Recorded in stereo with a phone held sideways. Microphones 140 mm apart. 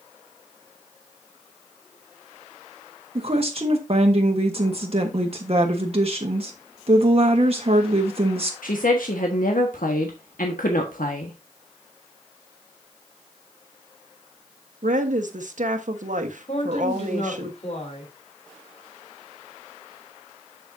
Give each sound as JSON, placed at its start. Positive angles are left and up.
{"t": 3.1, "sound": "a woman speaking", "side_deg": -45, "distance_m": 1.4}
{"t": 8.6, "sound": "a woman speaking", "side_deg": 85, "distance_m": 1.5}
{"t": 14.8, "sound": "a woman speaking", "side_deg": -65, "distance_m": 1.2}
{"t": 16.5, "sound": "a woman speaking", "side_deg": 55, "distance_m": 3.0}